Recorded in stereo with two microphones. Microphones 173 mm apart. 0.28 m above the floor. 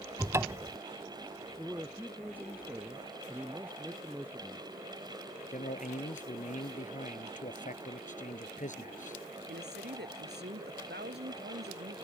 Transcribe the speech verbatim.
There were a few things in the photo to be most locomotive. General Ames remained behind to effect an exchange of prisoners. In a city that consumed a thousand tons of meat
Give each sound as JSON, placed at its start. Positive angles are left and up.
{"t": 0.2, "sound": "a cupboard door", "side_deg": -15}
{"t": 1.6, "sound": "a man speaking", "side_deg": -10}
{"t": 5.5, "sound": "a man speaking", "side_deg": 50}
{"t": 9.5, "sound": "a woman speaking", "side_deg": -75}